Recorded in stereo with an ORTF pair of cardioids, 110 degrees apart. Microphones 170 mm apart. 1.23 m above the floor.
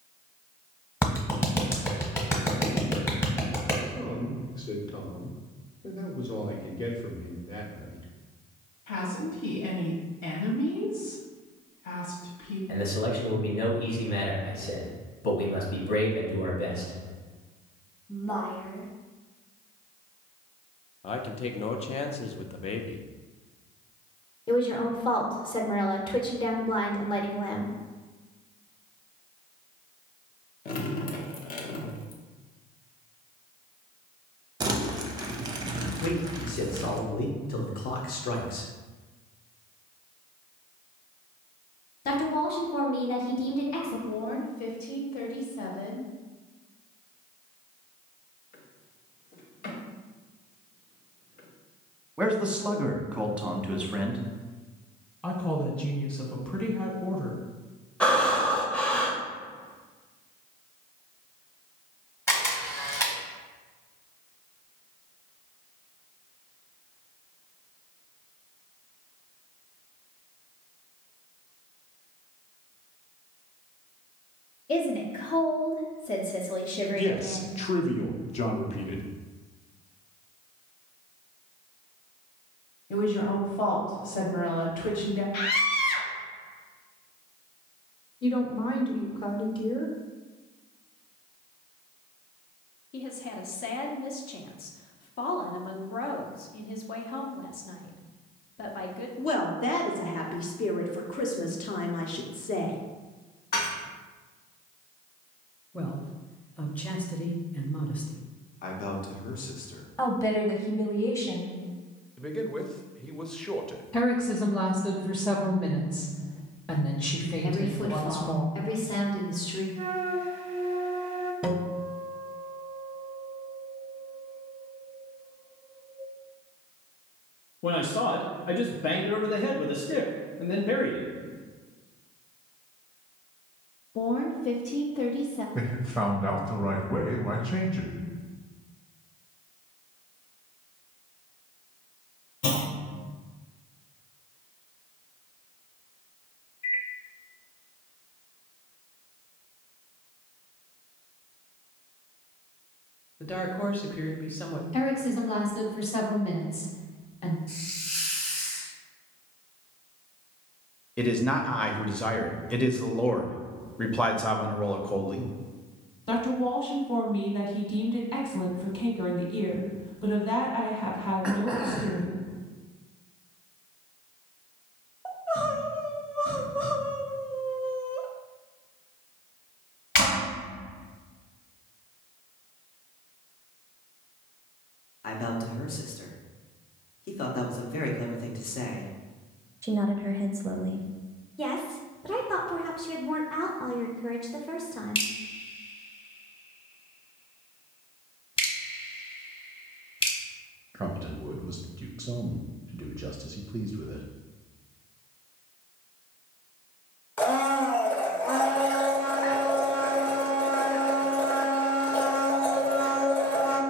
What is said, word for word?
said Tom. And that was all I could get from him that night. Hasn't he any enemies? Asked Pete. And the selection will be no easy matter, I said. But we must be brave and do our best. Liar. I can take no chances with the baby. It was your own fault, said Marilla, twitching down the blind and lighting a lamp. Wait, he said solemnly, till the clock strikes. Doctor Walsh informed me that he deemed it excellent. Born fifteen thirty-seven. Where's the slugger? Called Tom to his friend. I call that genius of a pretty high order. Isn't it cold? Said Cicely, shivering again. Yes, trivial, John repeated. It was your own fault, said Marilla, twitching down. You don't mind, do you, Cloudy dear? He has had a sad mischance, fallen among crows in his way home last night. But by good... Well, that is a happy spirit for Christmas time, I should say. Well, of chastity and modesty. I bowed to her sister. I'll better the humiliation. To begin with, he was shorter. Paroxysm lasted for several minutes, and then she fainted every footfall, once more. Every sound in the street. When I saw it, I just banged it over the head with a stick, and then buried it. Born fifteen thirty-seven. They had found out the right way, why change it? The dark horse appeared to be somewhat... Paroxysm lasted for several minutes, and... It is not I who desire it, it is the Lord, replied Savonarola coldly. Doctor Walsh informed me that he deemed it excellent for canker in the ear, but of that I have had no experience. I bowed to her sister. He thought that was a very clever thing to say. She nodded her head slowly. Yes, but I thought perhaps you had worn out all your courage the first time. Trumpeted wood was the Duke's own, to do just as he pleased with it.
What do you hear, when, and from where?
1.0 s a clap: 15° left, 1.1 m
3.9 s a man speaking: 25° left, 0.8 m
8.9 s a woman speaking: 65° left, 1.2 m
12.7 s a man speaking: 70° left, 1.3 m
18.1 s a woman speaking: 10° left, 1.1 m
21.0 s a man speaking: 40° left, 0.5 m
24.5 s a woman speaking: 30° left, 0.9 m
30.6 s dripping: 55° left, 0.8 m
34.6 s crumpling: 25° right, 0.6 m
36.0 s a man speaking: 65° left, 1.0 m
42.0 s a woman speaking: 65° left, 1.2 m
44.1 s a woman speaking: 70° left, 1.1 m
48.5 s a drawer: 65° left, 1.1 m
52.2 s a man speaking: 5° right, 0.8 m
55.2 s a woman speaking: 5° left, 1.0 m
58.0 s breathing: 5° left, 0.7 m
62.3 s a camera shutter: 15° left, 1.1 m
74.7 s a woman speaking: 55° left, 0.8 m
77.0 s a man speaking: 40° left, 0.7 m
82.9 s a woman speaking: 60° left, 1.1 m
85.3 s a scream: 70° left, 0.8 m
88.2 s a woman speaking: 30° left, 0.9 m
92.9 s a woman speaking: 65° left, 0.8 m
99.2 s a woman speaking: 50° left, 0.8 m
103.5 s dishes clattering: 70° left, 1.2 m
105.7 s a man speaking: 10° left, 0.8 m
108.6 s a man speaking: 55° left, 0.8 m
110.0 s a woman speaking: 20° left, 1.1 m
112.2 s a man speaking: 5° left, 0.6 m
113.9 s a woman speaking: 5° left, 0.7 m
117.4 s a woman speaking: 20° left, 0.7 m
119.7 s a flute: 40° right, 0.6 m
121.4 s a guitar: 5° right, 0.6 m
127.6 s a man speaking: 60° left, 0.5 m
133.9 s a woman speaking: 50° left, 0.5 m
135.6 s a man speaking: 5° right, 0.6 m
142.4 s a clunk: 65° left, 0.6 m
146.6 s a microwave: 40° left, 0.6 m
153.2 s a woman speaking: 10° left, 0.8 m
154.7 s a woman speaking: 40° left, 1.0 m
157.5 s a hiss: 5° left, 1.1 m
161.0 s a man speaking: 5° left, 0.6 m
166.1 s a woman speaking: 35° left, 1.1 m
171.2 s throat clearing: 5° right, 0.7 m
175.1 s crying: 10° left, 0.7 m
179.9 s a clap: 70° left, 1.2 m
185.0 s a man speaking: 65° left, 0.9 m
189.6 s a woman speaking: 15° right, 0.6 m
191.4 s a woman speaking: straight ahead, 0.5 m
194.9 s dripping: 30° left, 1.0 m
200.7 s a man speaking: 20° right, 0.5 m
207.2 s a blender: 10° left, 0.7 m